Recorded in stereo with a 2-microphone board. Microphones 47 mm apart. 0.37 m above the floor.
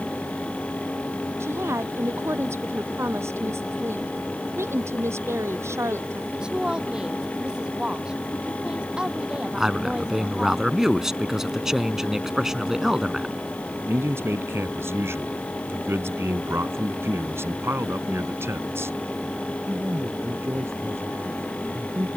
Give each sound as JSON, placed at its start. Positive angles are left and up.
{"t": 1.4, "sound": "a woman speaking", "side_deg": -75}
{"t": 6.3, "sound": "a woman speaking", "side_deg": -20}
{"t": 9.6, "sound": "a man speaking", "side_deg": -10}
{"t": 13.8, "sound": "a man speaking", "side_deg": -65}
{"t": 19.7, "sound": "a man speaking", "side_deg": -75}